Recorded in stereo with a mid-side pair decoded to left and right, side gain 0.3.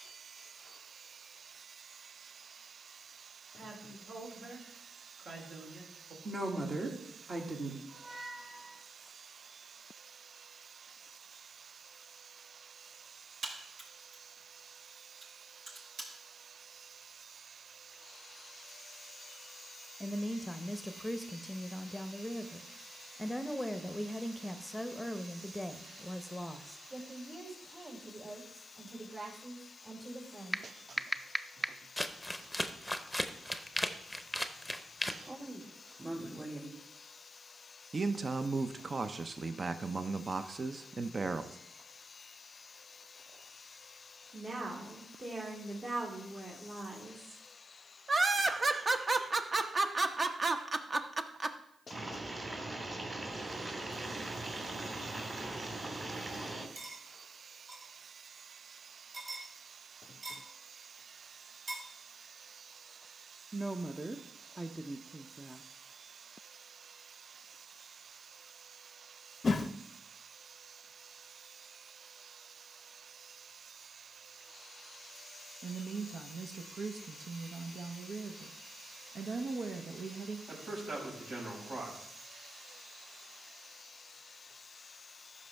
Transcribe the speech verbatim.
Haven't you told her? Cried Villian. No, Mother, I didn't. In the meantime, Mister Preuss continued on down the river, and unaware that we had encamped so early in the day, was lost. Yet the years came to the oaks, and to the grasses, and to the fern. He and Tom moved cautiously back among the boxes and barrels. Now they are in the valley where it lies. No, Mother, I didn't think that. In the meantime, Mister Preuss continued on down the river, and unaware that we had... At first that was the general cry.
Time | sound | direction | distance
3.6 | a man speaking | 65° right | 3.5 m
6.2 | a woman speaking | 45° right | 2 m
7.9 | a squeak | 30° right | 1.1 m
13.4 | a crack | 65° right | 6 m
20.0 | a woman speaking | 15° left | 0.8 m
26.9 | a woman speaking | 20° right | 5 m
30.5 | typing on a keyboard | 5° right | 0.6 m
32.0 | crumpling | 15° left | 0.8 m
35.2 | a woman speaking | 15° right | 4 m
37.9 | a man speaking | 35° right | 0.6 m
44.3 | a woman speaking | 40° right | 2.5 m
48.1 | laughter | 35° right | 1.0 m
51.9 | boiling | 35° right | 2.5 m
56.8 | cutlery clinking | 55° right | 3 m
63.5 | a woman speaking | 20° right | 0.7 m
69.4 | a whoosh | 55° left | 0.6 m
75.6 | a woman speaking | 65° right | 0.9 m
80.5 | a man speaking | 65° right | 5.5 m